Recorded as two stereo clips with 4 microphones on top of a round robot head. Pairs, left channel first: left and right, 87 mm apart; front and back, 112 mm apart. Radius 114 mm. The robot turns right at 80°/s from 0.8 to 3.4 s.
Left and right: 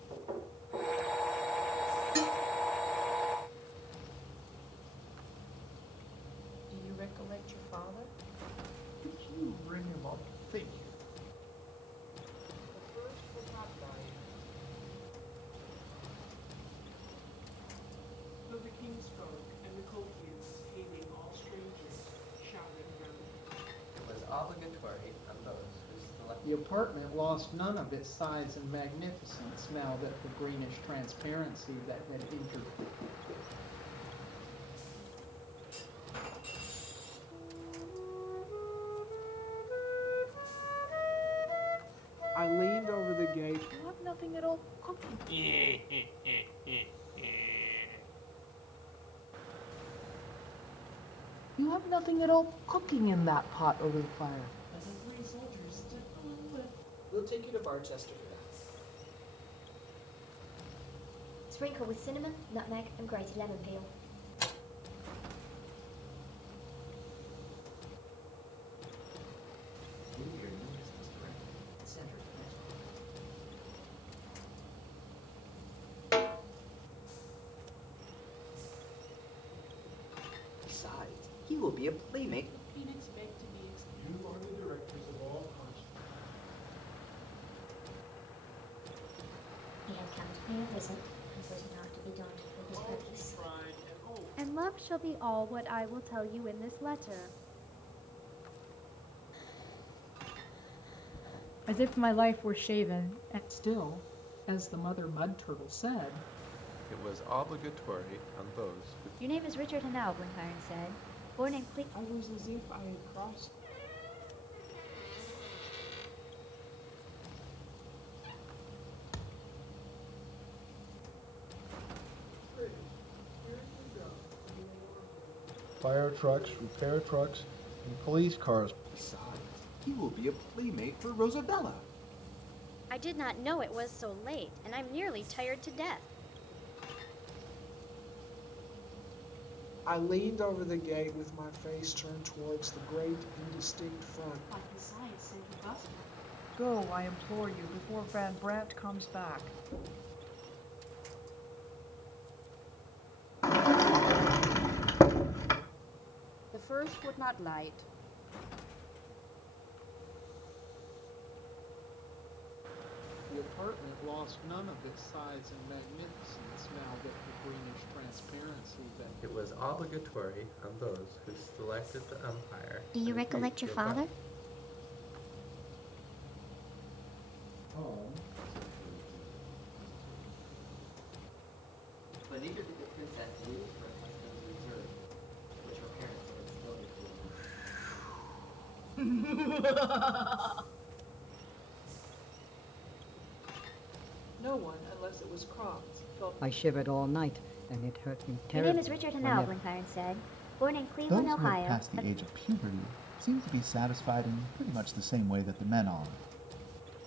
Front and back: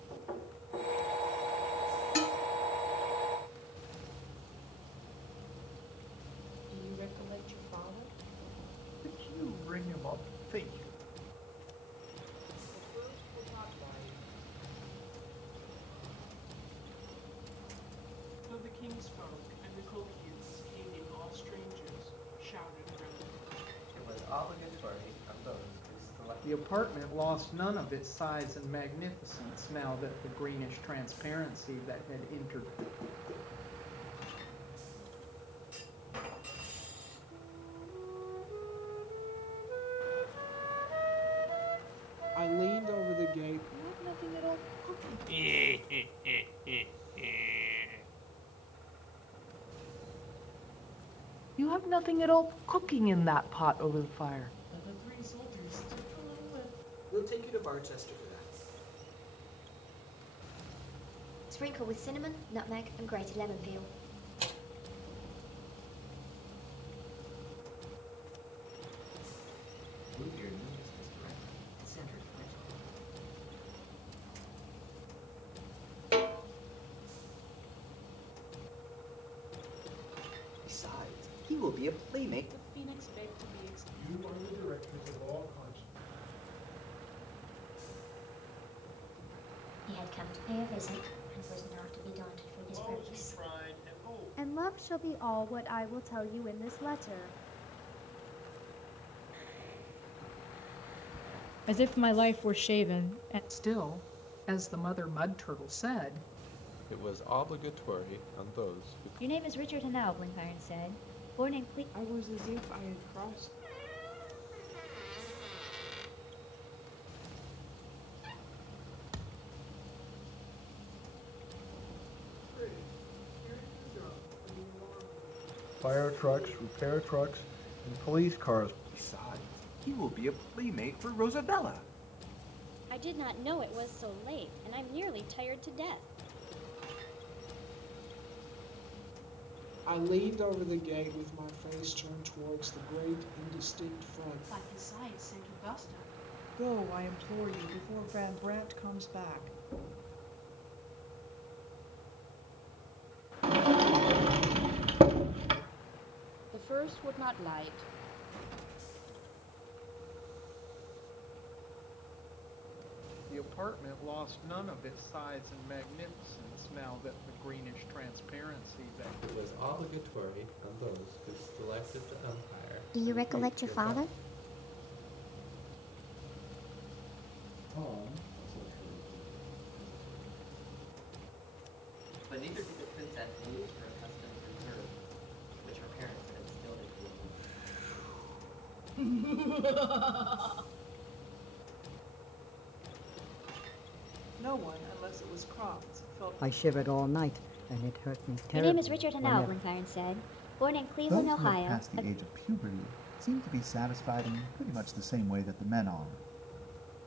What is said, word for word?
Do you recollect your father? Did you bring him up to figure? The first was not right. So the king spoke, and the Colchians, hating all strangers, shouted around him. It was obligatory on those who selected. The apartment lost none of its size and magnificence now that the greenish transparency that had entered. I leaned over the gate. You have nothing at all cooking. You have nothing at all cooking in that pot over the fire. But the three soldiers still wood. We'll take you to Barchester for that. Sprinkle with cinnamon, nutmeg, and grated lemon peel. Move your knees, Mister Wright. Center of pressure. Besides, he will be a playmate. The Phoenix begged to be excused. You are the directors of all conscience. He had come to pay a visit, and was not to be daunted from his purpose. Pride, and hope. And love shall be all what I will tell you in this letter. As if my life were shaven, and still, as the mother mud turtle said, it was obligatory on those who... Your name is Richard Hanau, Blinkiron said. Born in Cle... I was as if I had crossed... Fire trucks, repair trucks, and police cars. Besides, he will be a playmate for Rosabella. I did not know it was so late, and I'm nearly tired to death. I leaned over the gate with my face turned towards the great indistinct front. By his side sat Augusta. Go, I implore you, before Van Brandt comes back. The first would not light. The apartment lost none of its size and magnificence now that the greenish transparency that... It was obligatory on those who selected the umpire. Do you recollect your father? Home, said Harry, hesitating. But neither did the princess lose her accustomed reserve, which her parents had instilled into her. No one, unless it was Crofts, felt... I shivered all night, and it hurt me terribly. Your name is Richard Hanau, Blinkiron said. Born in Cleveland, Those Ohio... Those who have passed the age of puberty seem to be satisfied in pretty much the same way that the men are.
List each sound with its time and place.
0.1 s knocking: 105° right, 4 m; by 0.9 s 95° right, 4 m
2.1 s dishes clattering: 25° right, 1.5 m; by 2.4 s 5° right, 1.5 m
6.7 s a woman speaking: 135° left, 4 m
9.0 s a man speaking: 70° left, 1.4 m
12.7 s a woman speaking: 130° left, 5 m
18.5 s a woman speaking: 90° left, 9.5 m
23.9 s a man speaking: 110° left, 6 m
26.4 s a woman speaking: 65° left, 1.9 m
32.8 s knocking: 65° left, 6.5 m
35.7 s a clunk: 100° left, 6.5 m
37.3 s a flute: 135° left, 1.7 m
42.4 s a woman speaking: 155° left, 0.7 m
43.7 s a woman speaking: 170° left, 1.1 m
45.3 s laughter: 105° left, 1.3 m
51.6 s a woman speaking: 75° left, 0.9 m
54.7 s a woman speaking: 55° left, 6 m
57.1 s a man speaking: 65° left, 4.5 m
61.5 s a woman speaking: 90° left, 2.5 m
64.4 s tearing paper: 145° left, 3 m
70.1 s a man speaking: 70° left, 9.5 m
76.1 s a snare drum: 140° left, 4 m
80.7 s a man speaking: 120° left, 2.5 m
82.5 s a woman speaking: 55° left, 2.0 m
83.9 s a man speaking: 70° left, 7.5 m
89.9 s a woman speaking: 85° left, 7.5 m
92.6 s a man speaking: 90° left, 7 m
94.4 s a woman speaking: 40° right, 0.7 m
99.3 s whispering: 110° left, 0.7 m
101.7 s a woman speaking: 25° left, 0.6 m
103.5 s a woman speaking: 85° left, 1.1 m
106.9 s a man speaking: 5° right, 0.8 m
109.2 s a woman speaking: 5° right, 0.9 m
111.9 s a woman speaking: 100° left, 2.5 m
113.6 s a squeak: 95° left, 2 m
119.1 s a thud: 130° left, 0.9 m
122.4 s a woman speaking: 60° left, 4 m
125.8 s a man speaking: 70° right, 0.8 m
128.9 s a man speaking: 70° left, 1.5 m
132.9 s a woman speaking: 175° left, 0.8 m
139.9 s a woman speaking: 145° left, 1.7 m
144.5 s a woman speaking: 85° left, 10 m
146.6 s a woman speaking: 165° left, 1.2 m
149.7 s a thud: 95° left, 7 m
153.4 s a sliding door: 145° left, 0.8 m
156.5 s a woman speaking: 140° left, 1.2 m
163.3 s a woman speaking: 75° left, 1.7 m
169.2 s a man speaking: 150° left, 3.5 m
172.9 s a woman speaking: 15° right, 0.7 m
177.7 s a man speaking: 55° left, 8.5 m
182.3 s a man speaking: 85° left, 9 m
187.2 s a whoosh: 145° left, 3.5 m
189.0 s laughter: 175° right, 1.0 m
194.4 s a woman speaking: 110° left, 2.5 m
196.4 s a man speaking: 30° left, 0.5 m
198.5 s a woman speaking: 30° left, 1.0 m
201.1 s a man speaking: 115° right, 0.6 m